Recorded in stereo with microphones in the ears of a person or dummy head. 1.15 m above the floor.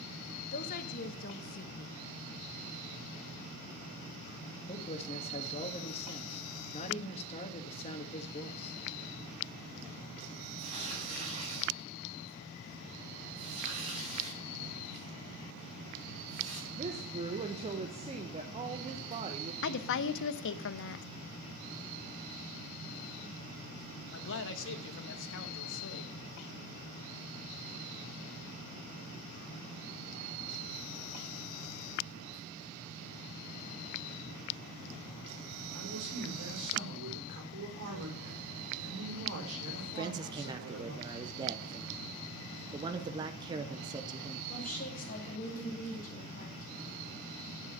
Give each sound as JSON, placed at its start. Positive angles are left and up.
{"t": 0.5, "sound": "a woman speaking", "side_deg": 45, "distance_m": 1.1}
{"t": 4.7, "sound": "a man speaking", "side_deg": 30, "distance_m": 1.4}
{"t": 10.6, "sound": "tearing paper", "side_deg": -30, "distance_m": 6.0}
{"t": 16.7, "sound": "a woman speaking", "side_deg": -25, "distance_m": 0.9}
{"t": 19.6, "sound": "a woman speaking", "side_deg": 65, "distance_m": 0.6}
{"t": 24.1, "sound": "a man speaking", "side_deg": 65, "distance_m": 1.0}
{"t": 35.7, "sound": "a man speaking", "side_deg": -75, "distance_m": 4.5}
{"t": 40.0, "sound": "a man speaking", "side_deg": -20, "distance_m": 0.6}
{"t": 44.5, "sound": "a woman speaking", "side_deg": 45, "distance_m": 2.5}